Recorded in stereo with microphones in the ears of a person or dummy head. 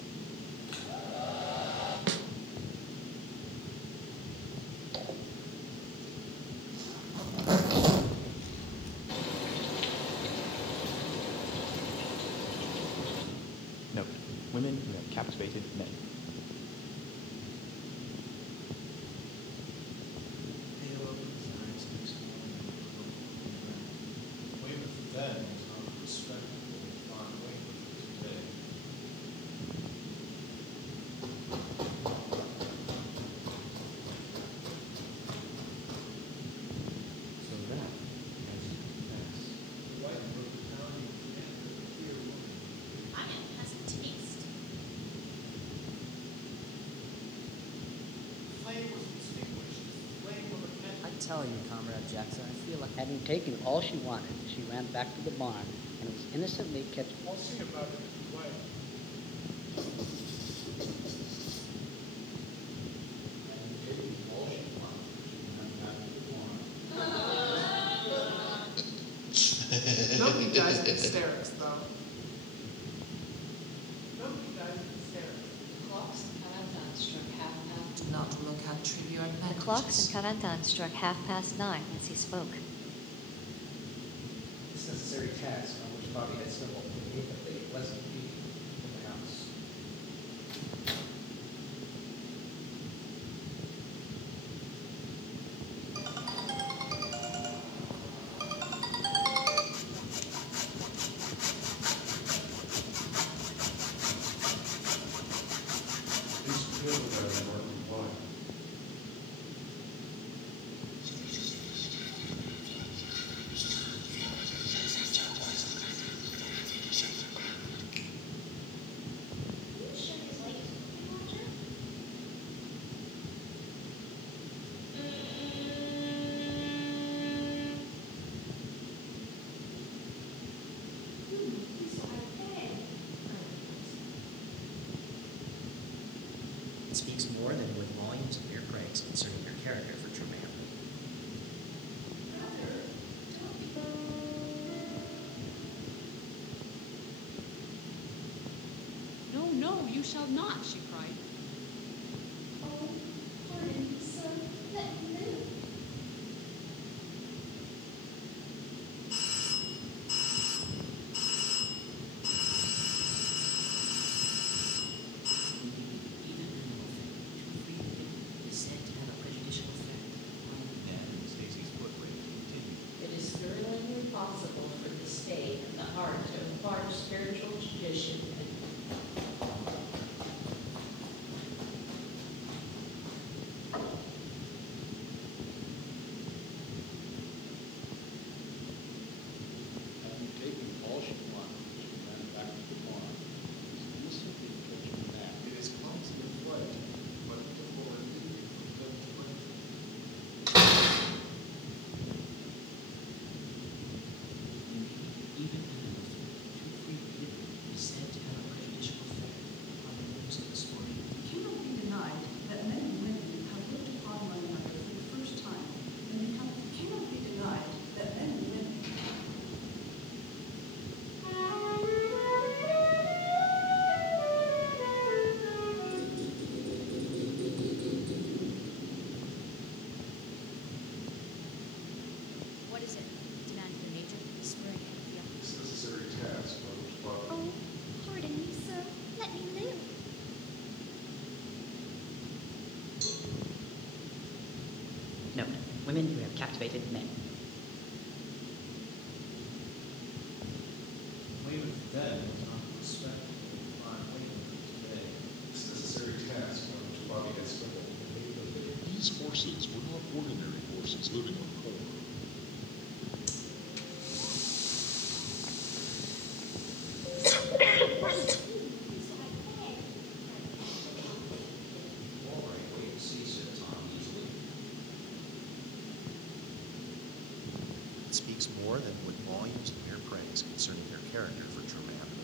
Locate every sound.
0.7 s a hair dryer: 20° left (ahead or behind), 1.2 m
2.1 s a snare drum: 50° right (ahead or behind), 0.6 m
4.9 s a zipper: 20° right (ahead or behind), 0.8 m
7.7 s a child speaking: 35° left (ahead or behind), 1.2 m
9.1 s frying: 30° left (ahead or behind), 3.5 m
13.9 s a man speaking: 25° left (ahead or behind), 0.6 m
20.8 s a man speaking: 65° left (ahead or behind), 5 m
24.6 s a man speaking: 20° left (ahead or behind), 2.5 m
31.2 s running footsteps: 15° right (ahead or behind), 2.5 m; by 36.0 s 60° right (ahead or behind), 3 m
37.4 s a man speaking: 40° right (ahead or behind), 0.8 m
39.9 s a man speaking: 40° right (ahead or behind), 1.4 m
43.1 s a woman speaking: 60° right (ahead or behind), 2 m
48.4 s a man speaking: 5° right (ahead or behind), 3 m
51.0 s a man speaking: 15° right (ahead or behind), 0.5 m
53.0 s a man speaking: 5° left (ahead or behind), 0.5 m
57.2 s a man speaking: 15° left (ahead or behind), 2.5 m
59.7 s writing: 40° left (ahead or behind), 3.5 m
63.5 s a man speaking: 50° right (ahead or behind), 4.5 m
66.8 s laughter: 30° left (ahead or behind), 1.1 m
68.8 s laughter: 25° left (ahead or behind), 0.8 m
70.2 s a woman speaking: 85° right, 1.4 m
74.2 s a woman speaking: 10° left (ahead or behind), 2.5 m
75.7 s a woman speaking: 45° left (ahead or behind), 3 m
78.0 s a woman speaking: 80° right, 1.3 m
79.5 s a woman speaking: 5° left (ahead or behind), 0.5 m
84.7 s a man speaking: 15° left (ahead or behind), 1.7 m
90.5 s a microwave: 5° left (ahead or behind), 1.6 m
96.0 s a ringtone: 15° right (ahead or behind), 0.7 m
99.7 s sawing: 60° left (ahead or behind), 0.9 m
106.4 s a man speaking: 50° right (ahead or behind), 6 m
111.0 s whispering: 45° left (ahead or behind), 1.4 m
117.9 s a finger snap: 40° left (ahead or behind), 1.6 m
119.7 s a woman speaking: 35° left (ahead or behind), 4 m
124.9 s a violin: 35° left (ahead or behind), 4.5 m
131.3 s a woman speaking: 40° left (ahead or behind), 4.5 m
136.9 s a man speaking: 65° right (ahead or behind), 1.1 m
142.3 s a woman speaking: 70° right (ahead or behind), 6.5 m
143.8 s a piano: 25° left (ahead or behind), 2.0 m
149.3 s a woman speaking: 75° left (ahead or behind), 0.5 m
152.6 s a woman speaking: 5° right (ahead or behind), 4 m
159.1 s a doorbell: 80° left, 2.5 m
165.6 s a man speaking: 50° right (ahead or behind), 1.7 m
170.8 s a man speaking: 90° right, 0.6 m
173.0 s a woman speaking: 50° left (ahead or behind), 3.5 m
178.6 s running footsteps: 20° left (ahead or behind), 1.6 m; by 183.2 s 30° right (ahead or behind), 5 m
183.7 s knocking: 85° left, 5.5 m
190.0 s a man speaking: 50° left (ahead or behind), 1.3 m
195.4 s a man speaking: 80° right, 2 m
200.5 s a door slam: 15° right (ahead or behind), 2.5 m
204.7 s a man speaking: 90° left, 3 m
211.1 s a woman speaking: 80° left, 6.5 m
216.6 s a woman speaking: 55° right (ahead or behind), 3.5 m
218.8 s an explosion: 50° left (ahead or behind), 3.5 m
221.2 s a flute: 20° left (ahead or behind), 4 m
225.9 s a squeak: 45° right (ahead or behind), 3 m
232.7 s a woman speaking: 55° left (ahead or behind), 0.6 m
235.3 s a man speaking: 15° left (ahead or behind), 3.5 m
237.3 s a woman speaking: centre (ahead or behind), 1.0 m
243.0 s a cowbell: 80° right, 4.5 m
245.3 s a man speaking: centre (ahead or behind), 1.2 m
251.4 s a man speaking: 65° left (ahead or behind), 1.8 m
255.5 s a man speaking: 35° left (ahead or behind), 5 m
258.8 s a man speaking: 25° left (ahead or behind), 1.2 m
263.3 s breathing: 15° left (ahead or behind), 0.5 m
268.5 s a woman speaking: 25° left (ahead or behind), 4 m
270.6 s a cough: 25° left (ahead or behind), 5 m
272.2 s a man speaking: 25° right (ahead or behind), 4 m
278.1 s a man speaking: 85° right, 0.6 m